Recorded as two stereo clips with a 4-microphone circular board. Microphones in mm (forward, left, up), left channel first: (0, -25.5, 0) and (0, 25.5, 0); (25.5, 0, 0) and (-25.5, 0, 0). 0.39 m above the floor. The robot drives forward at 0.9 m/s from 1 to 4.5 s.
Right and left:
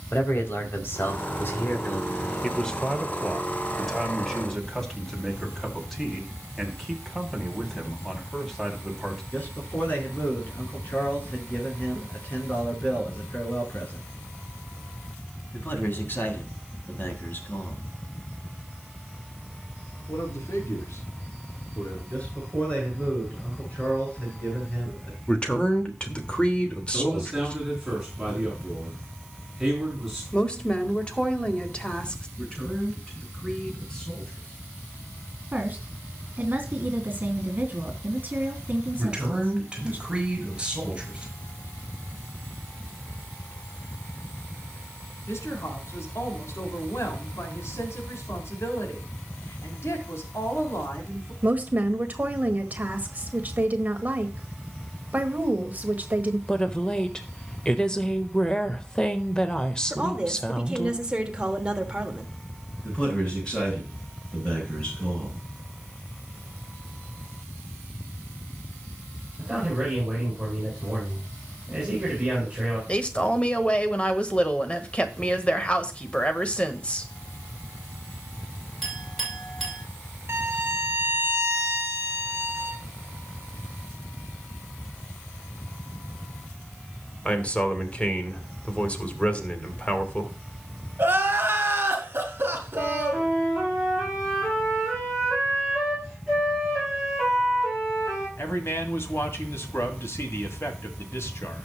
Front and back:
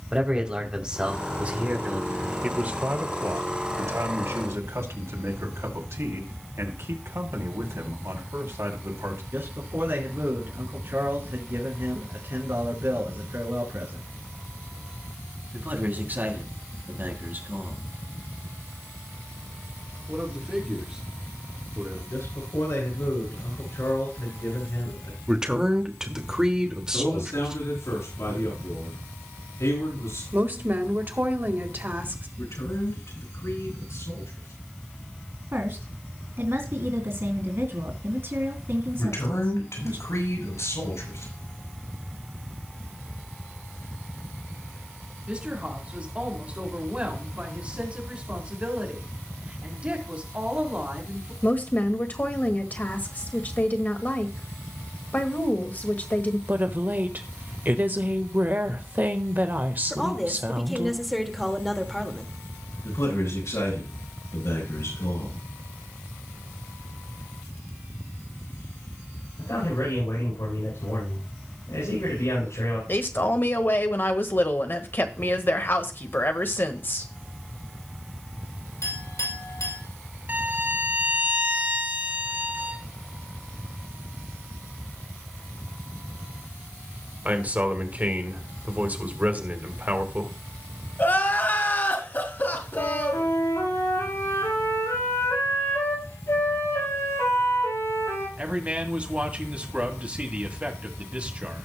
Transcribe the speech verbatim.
Whatever he had learned of himself was here in the... It was five o'clock, the time when she was accustomed to make her cup of tea and keep company with him on her side of the party. Just before they had moved, Uncle Charles had given him a ten dollar bill as a farewell present. The butler is excited. The banker is calm. What of the figures? Just before they had moved, Uncle Charles had given him a... Returned to the creed of soldiers. Astounded at first by the uproar, Hayward was... Most men were toiling at tasks. Returned to the creed of soldiers. First, it must be either the same individual, immaterial, thinking substance. Returned to the creed of soldiers. Mister Hobbs was almost overwhelmed by his sense of responsibility, and Dick was all alive and... Most men were toiling at tasks which they did not like, by rules which they didn't... But of late, it is a rare thing that I sleep soundly. For all this, it became necessary to call another parliament. The butler is excited. The banker is calm. I found him ready and waiting for me next morning. I was eager to be on the trail. They stole me away when I was little and have kept me as their housekeeper ever since. I am Solomon Kane. The voice was resonant and powerful. Every man was watching the scrub to see the effect of the discharge.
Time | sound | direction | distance
0.1 | a man speaking | 110° right | 2 m
2.4 | a man speaking | 140° right | 1.0 m
9.3 | a man speaking | 140° right | 4 m
15.5 | a man speaking | 130° right | 2.5 m
20.1 | a man speaking | 110° right | 3.5 m
22.1 | a man speaking | 25° right | 7 m
25.3 | a man speaking | 120° right | 1.4 m
26.9 | a man speaking | straight ahead | 7.5 m
30.3 | a woman speaking | 150° right | 1.9 m
32.4 | a man speaking | 10° right | 8 m
35.5 | a woman speaking | 145° left | 2.5 m
39.0 | a man speaking | 15° left | 6 m
45.3 | a woman speaking | 115° right | 4.5 m
51.4 | a woman speaking | 45° left | 1.6 m
56.5 | a woman speaking | 155° right | 1.1 m
59.9 | a woman speaking | 85° left | 1.3 m
62.8 | a man speaking | 15° right | 8.5 m
69.4 | a man speaking | 10° left | 8 m
72.9 | a man speaking | 30° right | 1.3 m
78.8 | a clink | straight ahead | 7 m
80.3 | a violin | 130° left | 1.8 m
87.2 | a man speaking | 140° right | 1.9 m
91.0 | crying | 45° left | 2.5 m
92.8 | a flute | straight ahead | 9 m
98.4 | a man speaking | 115° right | 2 m